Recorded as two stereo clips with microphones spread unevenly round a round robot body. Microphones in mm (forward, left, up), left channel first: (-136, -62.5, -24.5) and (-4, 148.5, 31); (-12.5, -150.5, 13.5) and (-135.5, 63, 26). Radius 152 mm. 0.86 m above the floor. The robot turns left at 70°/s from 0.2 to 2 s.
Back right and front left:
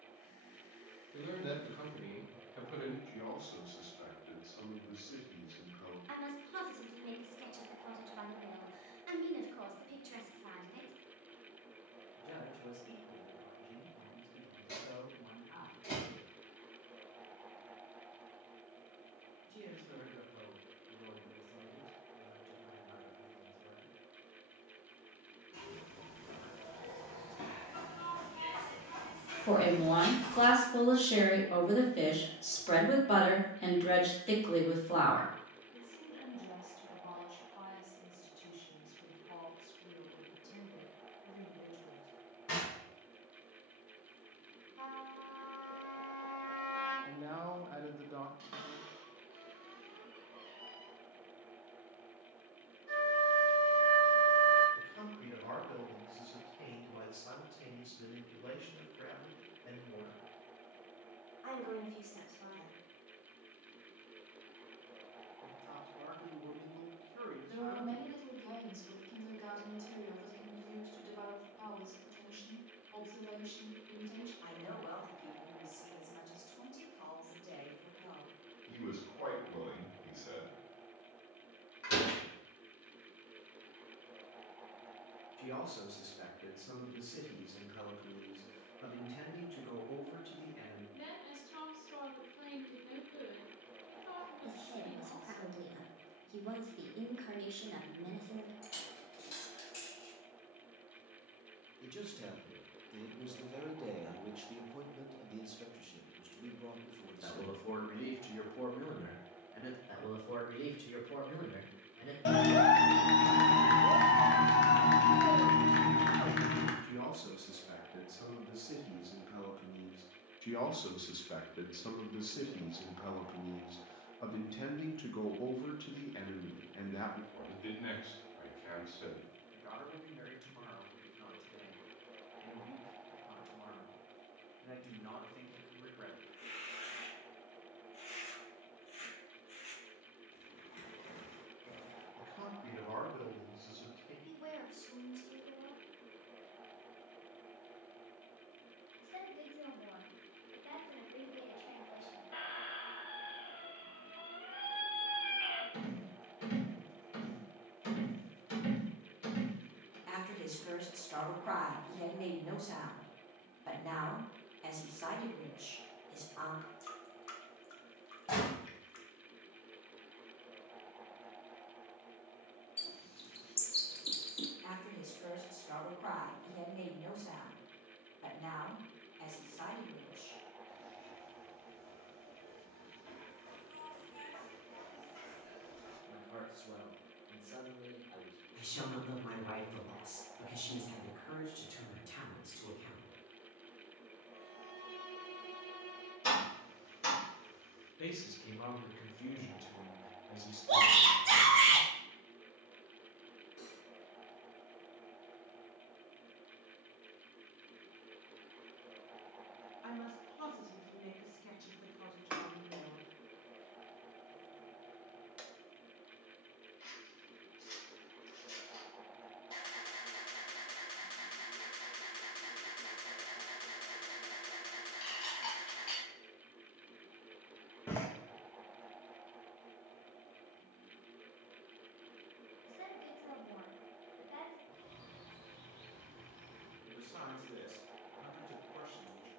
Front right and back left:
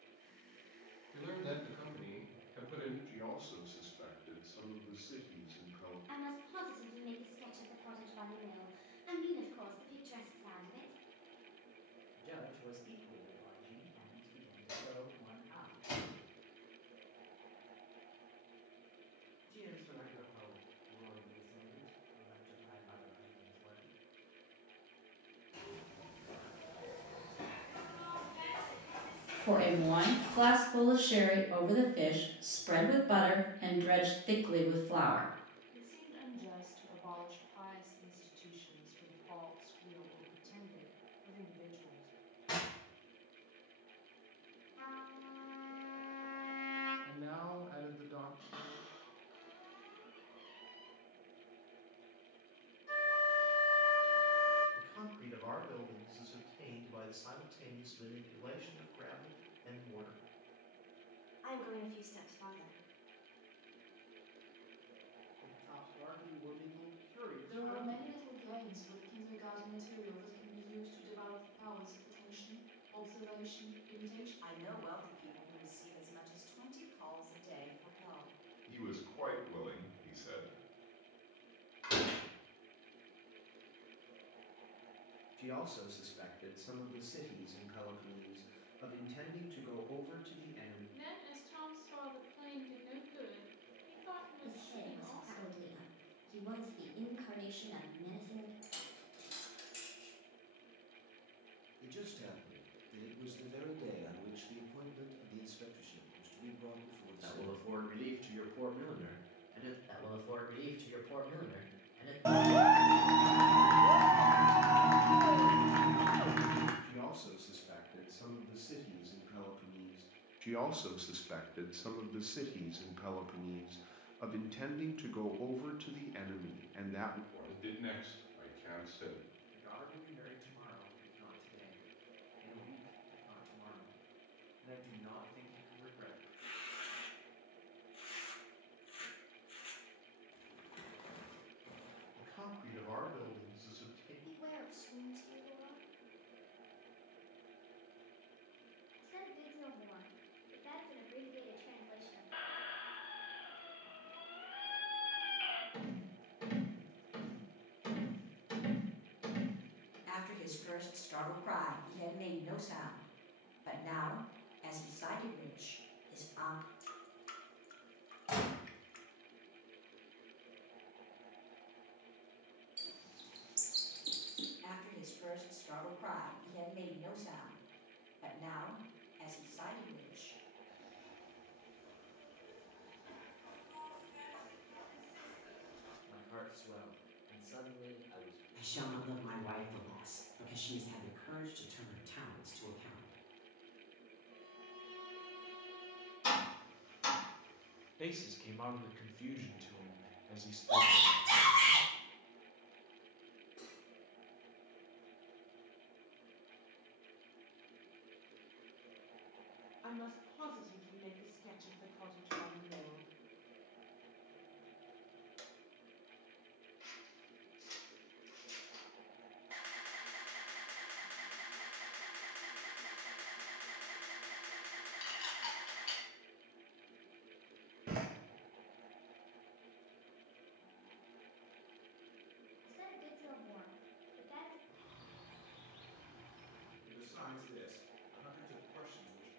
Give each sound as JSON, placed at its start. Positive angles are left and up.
{"t": 1.1, "sound": "a man speaking", "azimuth_deg": -150, "distance_m": 1.6}
{"t": 3.0, "sound": "a man speaking", "azimuth_deg": -115, "distance_m": 1.8}
{"t": 6.1, "sound": "a woman speaking", "azimuth_deg": 50, "distance_m": 0.9}
{"t": 12.2, "sound": "a man speaking", "azimuth_deg": -120, "distance_m": 1.2}
{"t": 14.7, "sound": "a microwave", "azimuth_deg": -50, "distance_m": 1.4}
{"t": 19.5, "sound": "a man speaking", "azimuth_deg": 0, "distance_m": 0.9}
{"t": 25.5, "sound": "a zipper", "azimuth_deg": -115, "distance_m": 2.0}
{"t": 29.5, "sound": "a woman speaking", "azimuth_deg": 180, "distance_m": 1.5}
{"t": 35.7, "sound": "a woman speaking", "azimuth_deg": -145, "distance_m": 1.6}
{"t": 42.5, "sound": "knocking", "azimuth_deg": -130, "distance_m": 1.4}
{"t": 44.8, "sound": "a trumpet", "azimuth_deg": -80, "distance_m": 1.9}
{"t": 47.0, "sound": "a man speaking", "azimuth_deg": 145, "distance_m": 0.7}
{"t": 48.4, "sound": "a cupboard door", "azimuth_deg": 30, "distance_m": 0.9}
{"t": 52.9, "sound": "a flute", "azimuth_deg": -60, "distance_m": 1.7}
{"t": 54.8, "sound": "a man speaking", "azimuth_deg": -140, "distance_m": 1.6}
{"t": 61.4, "sound": "a woman speaking", "azimuth_deg": -100, "distance_m": 2.0}
{"t": 65.4, "sound": "a man speaking", "azimuth_deg": 95, "distance_m": 0.8}
{"t": 67.5, "sound": "a woman speaking", "azimuth_deg": 145, "distance_m": 1.6}
{"t": 74.4, "sound": "a woman speaking", "azimuth_deg": -95, "distance_m": 1.6}
{"t": 78.7, "sound": "a man speaking", "azimuth_deg": -125, "distance_m": 1.6}
{"t": 81.8, "sound": "a door slam", "azimuth_deg": -130, "distance_m": 1.6}
{"t": 85.4, "sound": "a man speaking", "azimuth_deg": -100, "distance_m": 1.1}
{"t": 90.9, "sound": "a woman speaking", "azimuth_deg": -105, "distance_m": 1.1}
{"t": 94.4, "sound": "a woman speaking", "azimuth_deg": 105, "distance_m": 0.8}
{"t": 98.6, "sound": "a dropped coin", "azimuth_deg": -130, "distance_m": 1.9}
{"t": 101.8, "sound": "a man speaking", "azimuth_deg": 150, "distance_m": 0.8}
{"t": 107.2, "sound": "a man speaking", "azimuth_deg": 170, "distance_m": 1.0}
{"t": 109.9, "sound": "a man speaking", "azimuth_deg": -130, "distance_m": 1.7}
{"t": 112.2, "sound": "a clap", "azimuth_deg": -160, "distance_m": 0.5}
{"t": 116.8, "sound": "a man speaking", "azimuth_deg": 10, "distance_m": 0.8}
{"t": 120.4, "sound": "a man speaking", "azimuth_deg": -155, "distance_m": 0.5}
{"t": 127.3, "sound": "a man speaking", "azimuth_deg": -105, "distance_m": 2.0}
{"t": 129.5, "sound": "a man speaking", "azimuth_deg": 155, "distance_m": 1.0}
{"t": 136.3, "sound": "tearing paper", "azimuth_deg": -110, "distance_m": 0.5}
{"t": 142.2, "sound": "a man speaking", "azimuth_deg": -145, "distance_m": 1.2}
{"t": 144.2, "sound": "a woman speaking", "azimuth_deg": -105, "distance_m": 2.0}
{"t": 149.0, "sound": "a woman speaking", "azimuth_deg": -110, "distance_m": 1.7}
{"t": 152.3, "sound": "a squeak", "azimuth_deg": -80, "distance_m": 0.6}
{"t": 155.7, "sound": "a rattle", "azimuth_deg": -135, "distance_m": 1.6}
{"t": 160.1, "sound": "a woman speaking", "azimuth_deg": -45, "distance_m": 0.9}
{"t": 166.6, "sound": "a running tap", "azimuth_deg": -120, "distance_m": 0.5}
{"t": 168.3, "sound": "a gunshot", "azimuth_deg": -40, "distance_m": 1.2}
{"t": 172.8, "sound": "a bird", "azimuth_deg": 165, "distance_m": 0.7}
{"t": 174.6, "sound": "a woman speaking", "azimuth_deg": -125, "distance_m": 1.5}
{"t": 180.7, "sound": "a zipper", "azimuth_deg": -115, "distance_m": 2.0}
{"t": 186.1, "sound": "a man speaking", "azimuth_deg": -20, "distance_m": 0.9}
{"t": 188.6, "sound": "a woman speaking", "azimuth_deg": -125, "distance_m": 2.0}
{"t": 194.3, "sound": "a violin", "azimuth_deg": -170, "distance_m": 1.2}
{"t": 196.2, "sound": "tapping", "azimuth_deg": -65, "distance_m": 1.8}
{"t": 198.0, "sound": "a man speaking", "azimuth_deg": -145, "distance_m": 1.0}
{"t": 200.7, "sound": "a shout", "azimuth_deg": 100, "distance_m": 1.0}
{"t": 203.6, "sound": "cutlery clinking", "azimuth_deg": -120, "distance_m": 1.5}
{"t": 209.8, "sound": "a woman speaking", "azimuth_deg": -130, "distance_m": 1.2}
{"t": 212.3, "sound": "a pop", "azimuth_deg": 150, "distance_m": 0.7}
{"t": 216.8, "sound": "scissors", "azimuth_deg": -120, "distance_m": 2.0}
{"t": 219.5, "sound": "a camera shutter", "azimuth_deg": -160, "distance_m": 1.0}
{"t": 225.0, "sound": "dishes clattering", "azimuth_deg": -105, "distance_m": 0.6}
{"t": 227.9, "sound": "a door slam", "azimuth_deg": 170, "distance_m": 0.6}
{"t": 232.6, "sound": "a woman speaking", "azimuth_deg": -125, "distance_m": 1.5}
{"t": 234.7, "sound": "a bird", "azimuth_deg": -60, "distance_m": 1.5}
{"t": 236.8, "sound": "a man speaking", "azimuth_deg": 130, "distance_m": 1.1}